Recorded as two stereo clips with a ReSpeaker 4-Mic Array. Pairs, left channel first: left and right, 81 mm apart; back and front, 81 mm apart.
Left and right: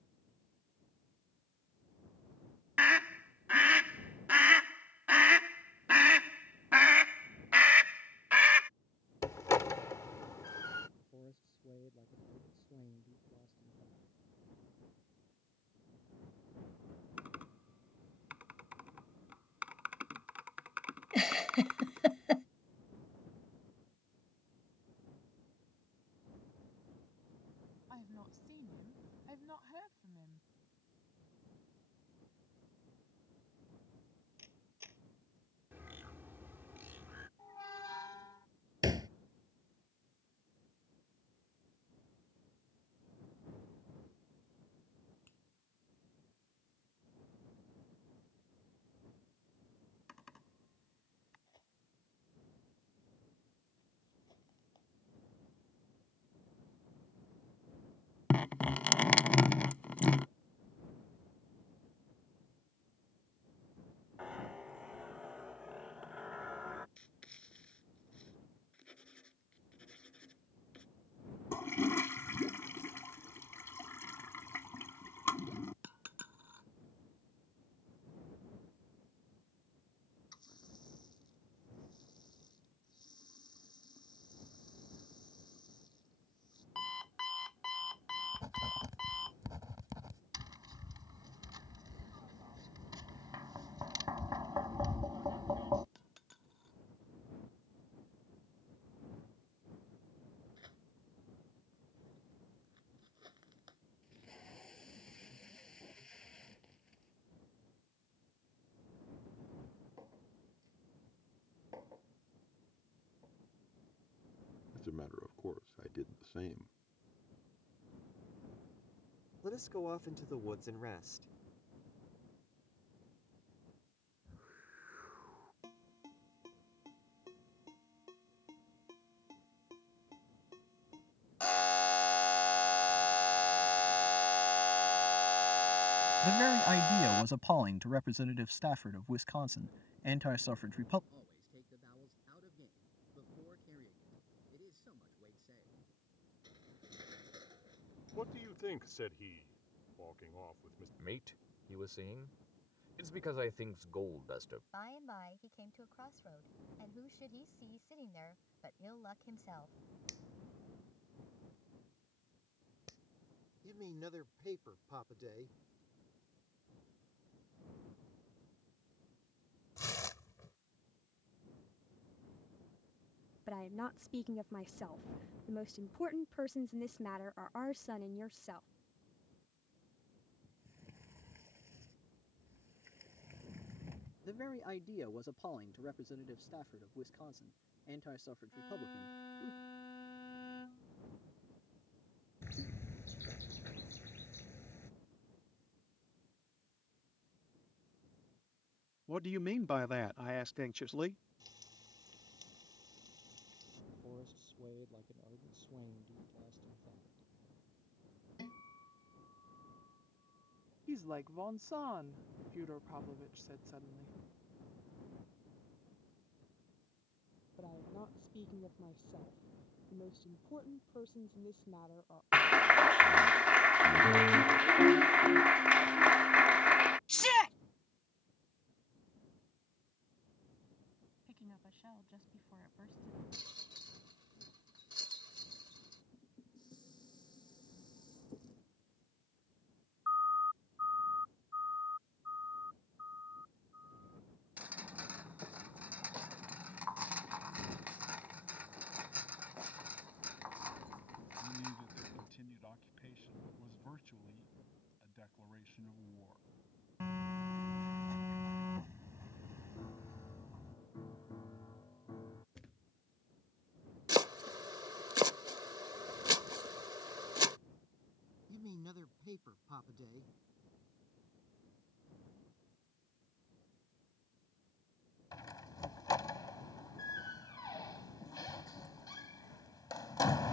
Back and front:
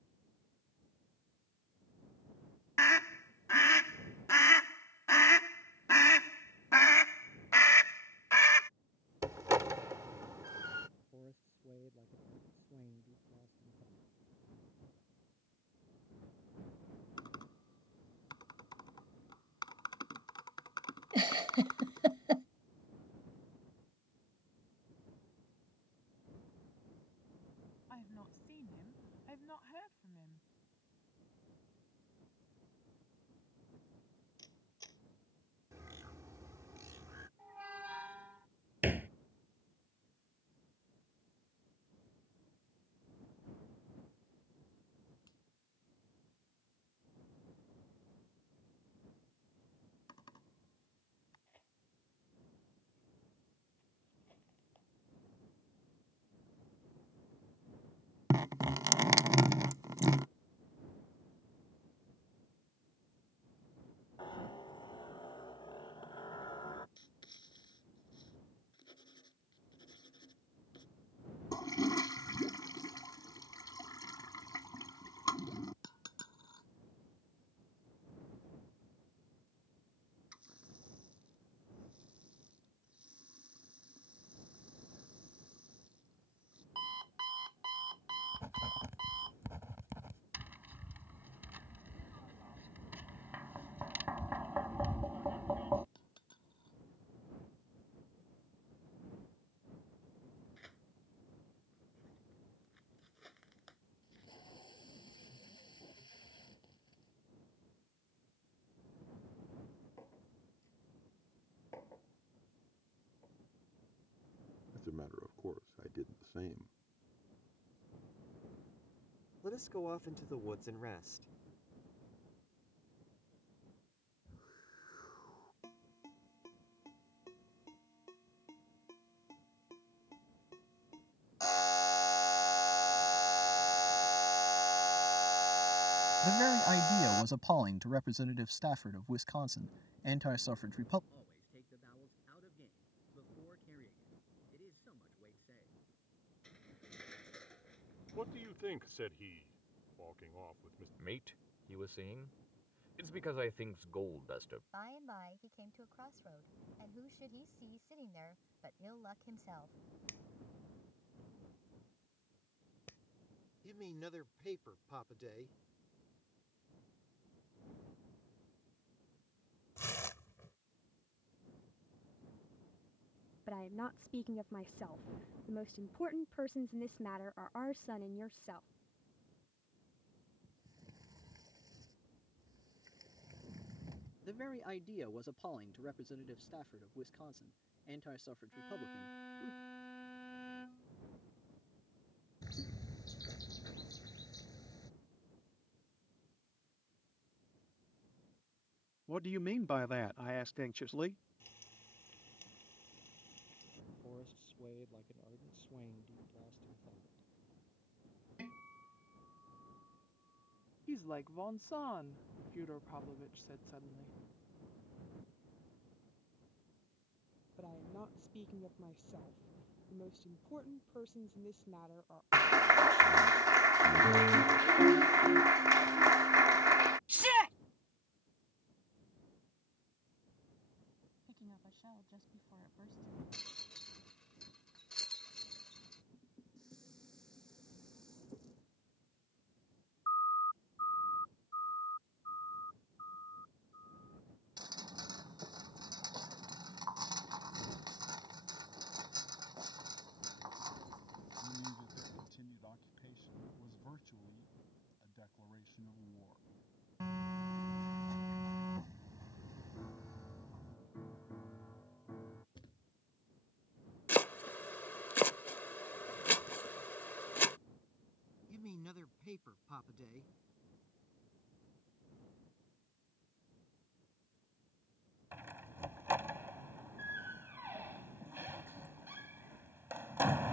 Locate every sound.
2.8 s a scream: 150° right
9.2 s a door slam: 45° left
11.0 s a man speaking: 60° left
17.2 s typing on a keyboard: 160° right
21.1 s a giggle: 10° right
27.9 s a woman speaking: 120° right
34.4 s a camera shutter: 145° right
35.7 s a bird: 35° right
37.4 s a squeak: 65° left
38.8 s a thud: 65° right
45.3 s a finger snap: 150° left
50.1 s typing on a keyboard: 175° left
51.5 s tearing paper: 110° left
58.3 s dripping: 25° left
64.2 s a zipper: 170° right
67.0 s writing: 165° left
71.5 s a toilet flushing: 145° left
75.8 s a dropped coin: 155° right
80.3 s a running tap: 75° left
86.8 s an alarm clock: 5° left
88.3 s writing: 55° right
90.3 s tapping: 65° right
96.0 s a dropped coin: straight behind
100.6 s tearing paper: 90° right
104.0 s tape being pulled: 170° left
110.0 s a clink: 130° right
114.7 s a man speaking: 20° left
119.4 s a man speaking: 130° left
124.2 s a whoosh: 160° right
125.6 s a ringtone: 130° right
131.4 s a buzzer: 150° left
136.2 s a man speaking: 35° right
141.1 s a man speaking: 115° right
146.4 s cutlery clinking: 100° right
148.2 s a man speaking: 60° left
151.0 s a man speaking: 65° right
154.7 s a woman speaking: 45° left
160.1 s a finger snap: 120° right
163.6 s a man speaking: 85° right
169.8 s tearing paper: 130° left
173.5 s a woman speaking: 175° right
180.4 s a sliding door: 40° right
184.2 s a man speaking: 100° left
188.5 s a violin: 100° left
192.4 s a bird: 145° left
199.1 s a man speaking: 150° right
201.4 s frying: 120° right
203.9 s a man speaking: 105° right
208.4 s a guitar: 70° left
210.9 s a woman speaking: 130° right
217.6 s a woman speaking: 85° left
222.3 s a clap: 25° right
227.1 s a shout: 25° left
231.3 s a woman speaking: 20° right
233.3 s a rattle: 100° right
236.1 s dishes clattering: 100° left
240.1 s a siren: 150° right
244.6 s dripping: 20° right
251.4 s a man speaking: 160° left
257.0 s a phone buzzing: 40° right
259.8 s a piano: 115° left
262.6 s a thud: 170° left
264.1 s chopping: 115° right
268.5 s a man speaking: 80° right
275.3 s a door slam: 60° left